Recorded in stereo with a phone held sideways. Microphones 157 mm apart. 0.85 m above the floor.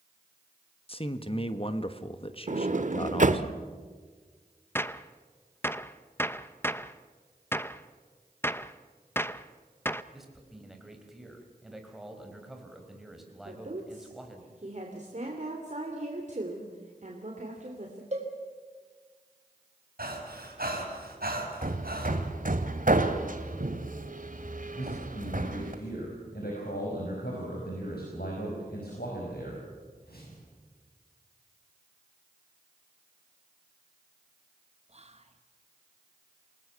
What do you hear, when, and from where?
0.9 s a man speaking: 35° left (ahead or behind), 1.2 m
2.5 s a sliding door: 55° right (ahead or behind), 1.0 m
4.8 s a gunshot: 15° left (ahead or behind), 0.7 m
10.1 s a man speaking: centre (ahead or behind), 4 m
13.4 s a woman speaking: 50° right (ahead or behind), 3 m
18.1 s a cowbell: 45° right (ahead or behind), 4.5 m
20.0 s breathing: 70° right (ahead or behind), 4.5 m
21.6 s hammering: 60° right (ahead or behind), 1.6 m
24.8 s a man speaking: 80° left, 5 m
30.0 s a whoosh: 80° left, 7.5 m
34.9 s whispering: 40° right (ahead or behind), 1.0 m